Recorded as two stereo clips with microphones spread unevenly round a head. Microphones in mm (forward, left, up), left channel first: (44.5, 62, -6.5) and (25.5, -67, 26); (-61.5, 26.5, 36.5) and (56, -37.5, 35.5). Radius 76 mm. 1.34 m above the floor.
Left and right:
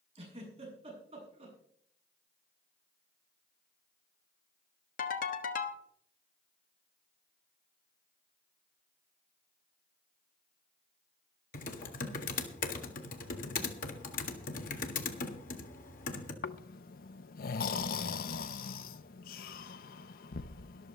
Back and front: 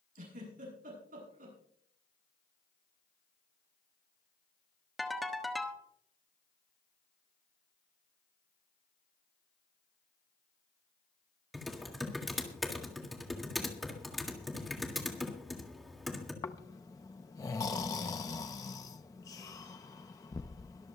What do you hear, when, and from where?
0.1 s a giggle: 55° right, 7.5 m
5.0 s a ringtone: 60° left, 1.3 m
11.5 s typing on a keyboard: 60° left, 1.8 m
16.4 s snoring: 90° left, 0.5 m